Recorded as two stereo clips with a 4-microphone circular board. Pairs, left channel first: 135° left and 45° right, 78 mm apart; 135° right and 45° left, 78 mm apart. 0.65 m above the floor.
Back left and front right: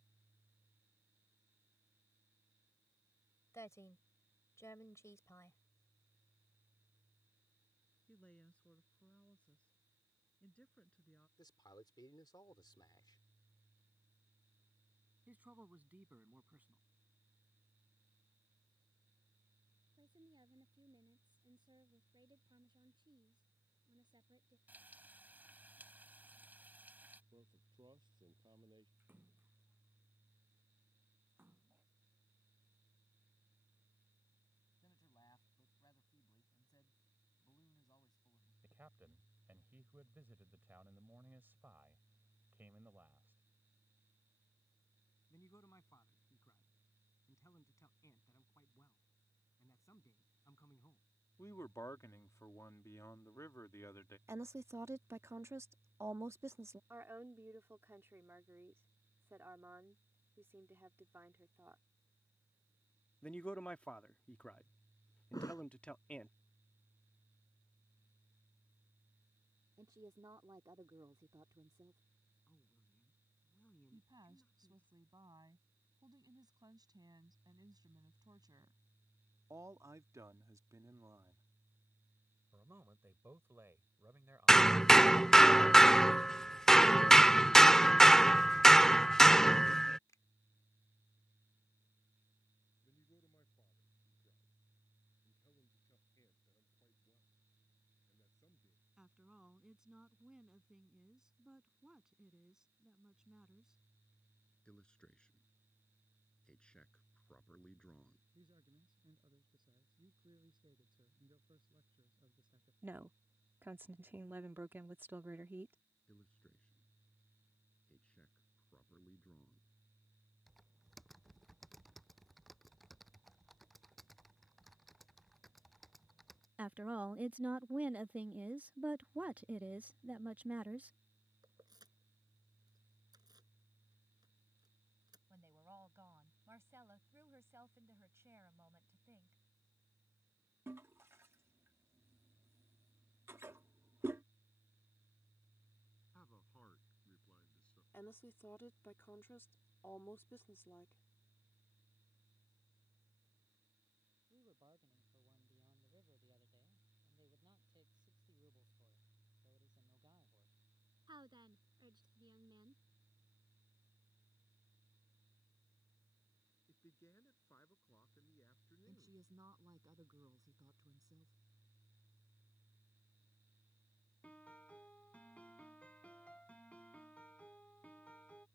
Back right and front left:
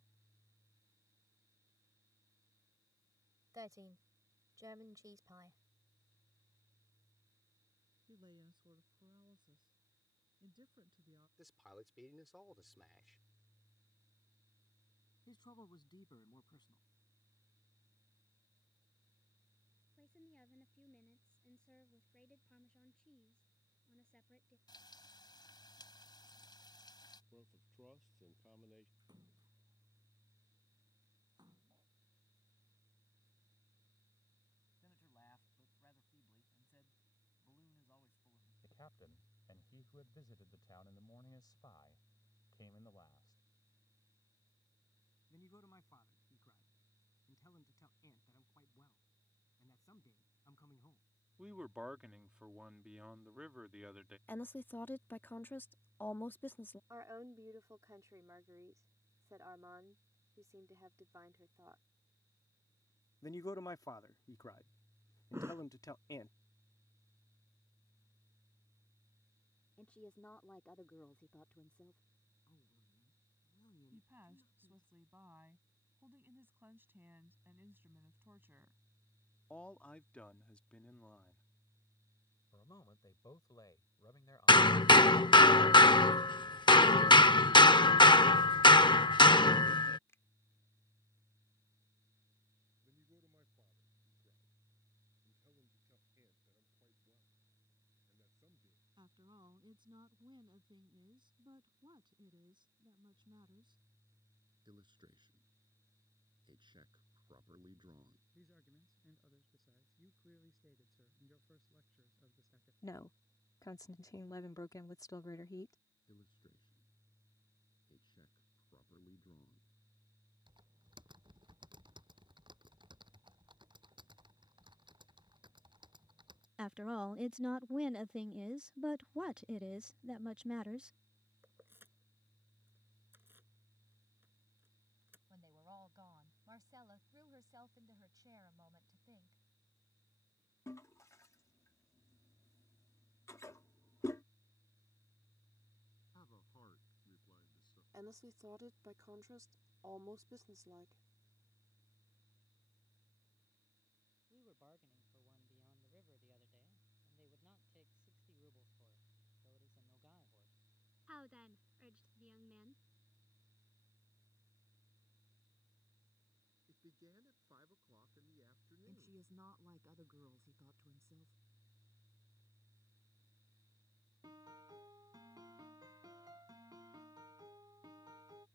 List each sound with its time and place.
3.5 s a woman speaking: 85° left
8.1 s a woman speaking: 60° left
11.4 s a man speaking: 135° left
15.3 s a man speaking: 115° right
20.0 s a woman speaking: 55° right
24.7 s frying: 110° right
27.3 s a man speaking: 45° right
29.0 s a splash: 20° left
34.8 s a man speaking: 165° left
38.6 s a man speaking: 110° right
45.3 s a man speaking: straight behind
51.4 s a man speaking: 115° left
54.3 s a woman speaking: 80° right
56.9 s a woman speaking: 5° left
63.2 s a man speaking: 155° right
65.3 s a thud: 100° left
69.8 s a woman speaking: 65° right
72.5 s a woman speaking: 155° right
73.9 s a woman speaking: 20° right
79.5 s a man speaking: 65° right
82.5 s a man speaking: 100° right
84.5 s hammering: 140° right
90.1 s a finger snap: 170° left
92.8 s a man speaking: 95° left
99.0 s a woman speaking: 35° left
104.7 s a man speaking: 55° left
108.3 s a man speaking: 45° right
112.8 s a woman speaking: 105° right
116.1 s a man speaking: 150° right
120.5 s typing on a keyboard: 45° left
126.6 s a woman speaking: 15° right
131.4 s keys jangling: 15° right
135.3 s a woman speaking: 10° left
140.7 s a toilet flushing: 95° right
146.1 s a man speaking: 150° right
147.9 s a woman speaking: 80° left
154.3 s a man speaking: 30° right
161.1 s a woman speaking: 30° right
166.7 s a man speaking: 80° left
168.9 s a woman speaking: 10° right
174.2 s a piano: 65° left